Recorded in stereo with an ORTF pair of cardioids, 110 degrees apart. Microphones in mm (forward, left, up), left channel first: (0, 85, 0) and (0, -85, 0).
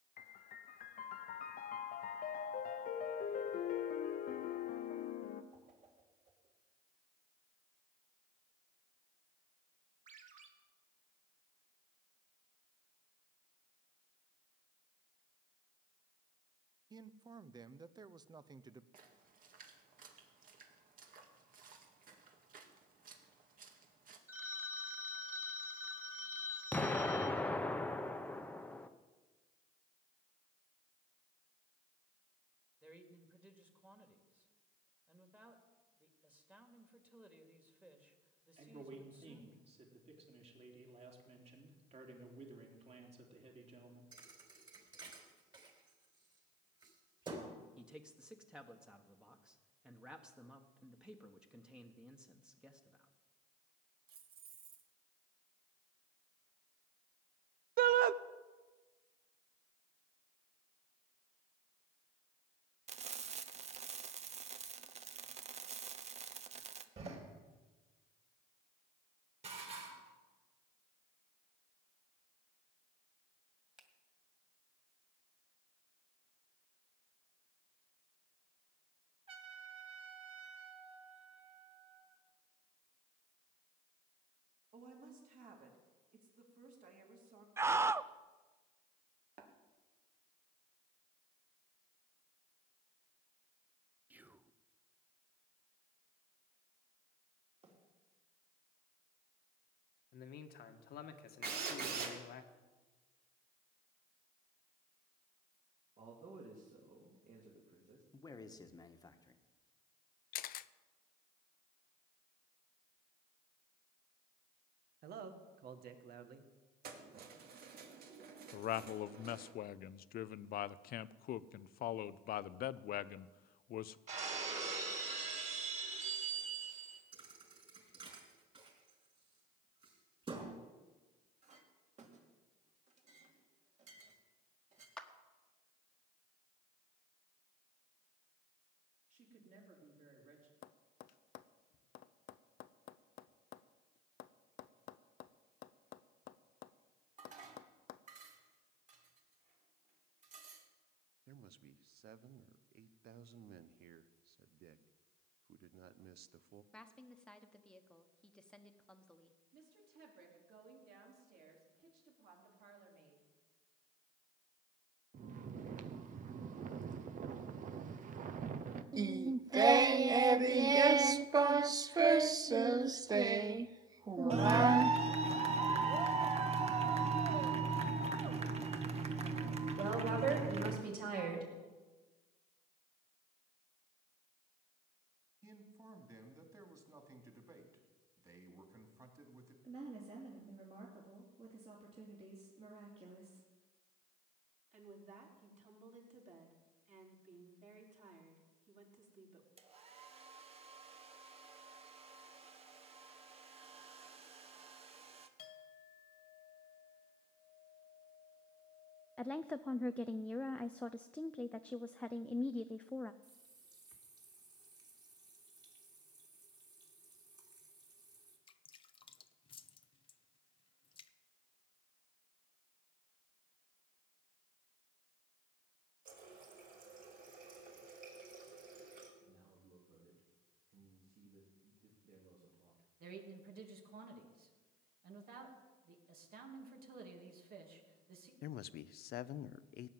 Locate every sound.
0.2 s a piano: 55° left, 1.0 m
5.5 s a whoosh: 50° right, 3 m
10.1 s a ringtone: 50° right, 1.9 m
16.9 s a man speaking: 25° right, 0.7 m
18.9 s a splash: 55° right, 2.5 m
24.3 s a phone ringing: 10° right, 2.5 m
26.7 s an explosion: 10° left, 1.1 m
32.8 s a man speaking: 10° right, 2.5 m
38.6 s a man speaking: 40° right, 3.5 m
44.1 s a thud: 30° right, 4 m
47.8 s a man speaking: 5° right, 1.5 m
54.1 s keys jangling: 65° right, 2 m
57.8 s a shout: 65° right, 0.8 m
62.9 s frying: 40° right, 1.0 m
67.0 s a door slam: 40° right, 5 m
69.4 s dishes clattering: 40° right, 4.5 m
73.8 s a finger snap: 5° right, 2 m
79.3 s a trumpet: 35° right, 3.5 m
84.7 s a woman speaking: 50° right, 4 m
87.6 s a scream: 15° right, 0.6 m
89.4 s tapping: 60° right, 2.5 m
94.1 s whispering: 10° right, 0.8 m
97.6 s a bird: 40° right, 4 m
100.1 s a man speaking: 70° left, 1.5 m
101.4 s a drill: 65° right, 3 m
106.0 s a man speaking: 45° right, 2.5 m
108.1 s a man speaking: 20° left, 1.5 m
110.3 s a camera shutter: 60° left, 0.6 m
115.0 s a man speaking: 65° right, 1.9 m
116.8 s keys jangling: 70° right, 2 m
118.5 s a man speaking: 60° left, 0.6 m
124.1 s breaking glass: 40° right, 5 m
127.1 s a thud: 30° right, 5 m
131.4 s a clink: 45° right, 2.5 m
135.0 s a clap: 5° left, 1.5 m
139.1 s a woman speaking: 50° right, 5 m
140.6 s tapping: 65° left, 0.6 m
147.2 s dishes clattering: 50° right, 3.5 m
151.3 s a man speaking: 70° right, 0.9 m
156.7 s a woman speaking: 5° left, 1.4 m
159.5 s a woman speaking: 70° right, 4.5 m
165.1 s snoring: 50° right, 1.0 m
168.9 s singing: 25° right, 0.5 m
174.3 s a clap: 40° right, 1.4 m
179.8 s a woman speaking: 65° right, 5.5 m
185.4 s a man speaking: 20° right, 3 m
189.6 s a woman speaking: 35° right, 3 m
194.7 s a woman speaking: 45° right, 4.5 m
199.6 s a hair dryer: 35° right, 1.4 m
205.4 s a clink: 70° left, 1.8 m
209.2 s a woman speaking: 5° left, 0.5 m
213.2 s a running tap: 25° right, 2.5 m
218.5 s dripping: 30° left, 0.7 m
226.1 s a running tap: 60° right, 5.5 m
229.2 s a man speaking: 65° right, 4 m
233.0 s a man speaking: 60° right, 3 m
238.4 s a man speaking: 65° left, 0.7 m